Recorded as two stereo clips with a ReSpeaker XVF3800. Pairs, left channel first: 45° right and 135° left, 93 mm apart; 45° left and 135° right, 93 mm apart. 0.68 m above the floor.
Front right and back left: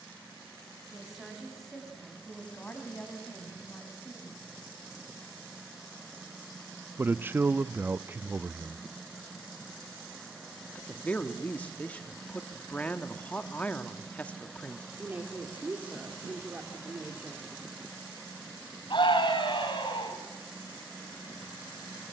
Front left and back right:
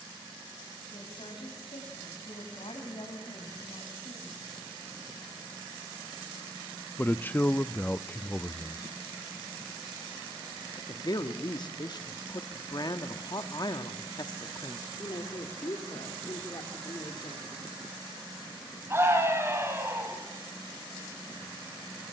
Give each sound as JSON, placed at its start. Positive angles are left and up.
{"t": 0.9, "sound": "a woman speaking", "azimuth_deg": 50, "distance_m": 5.0}
{"t": 7.0, "sound": "a man speaking", "azimuth_deg": 95, "distance_m": 0.5}
{"t": 10.8, "sound": "a woman speaking", "azimuth_deg": 25, "distance_m": 1.2}
{"t": 15.0, "sound": "a woman speaking", "azimuth_deg": 70, "distance_m": 2.0}
{"t": 18.9, "sound": "a scream", "azimuth_deg": -70, "distance_m": 5.5}